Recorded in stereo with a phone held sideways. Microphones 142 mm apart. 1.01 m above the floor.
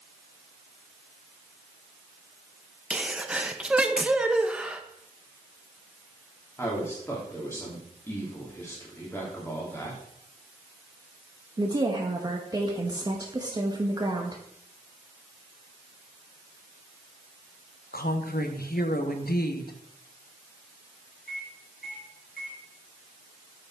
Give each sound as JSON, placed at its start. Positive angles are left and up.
{"t": 2.9, "sound": "a sneeze", "side_deg": -5, "distance_m": 0.8}
{"t": 6.6, "sound": "a man speaking", "side_deg": 15, "distance_m": 2.5}
{"t": 11.6, "sound": "a woman speaking", "side_deg": -25, "distance_m": 1.1}
{"t": 17.9, "sound": "a woman speaking", "side_deg": 80, "distance_m": 1.0}
{"t": 21.3, "sound": "a microwave", "side_deg": 80, "distance_m": 4.5}